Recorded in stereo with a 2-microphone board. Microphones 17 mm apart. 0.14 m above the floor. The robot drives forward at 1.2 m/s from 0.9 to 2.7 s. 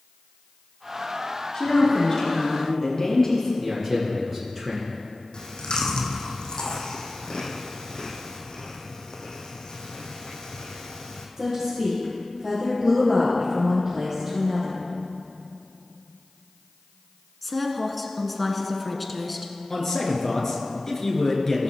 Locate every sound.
1.5 s a woman speaking: 35° left (ahead or behind), 1.9 m; by 3.5 s 20° left (ahead or behind), 2.5 m
3.6 s a man speaking: 20° right (ahead or behind), 1.9 m
5.3 s chewing: 50° left (ahead or behind), 1.6 m
11.4 s a woman speaking: 25° right (ahead or behind), 4 m
17.4 s a woman speaking: centre (ahead or behind), 1.3 m
19.7 s a man speaking: 20° left (ahead or behind), 2.5 m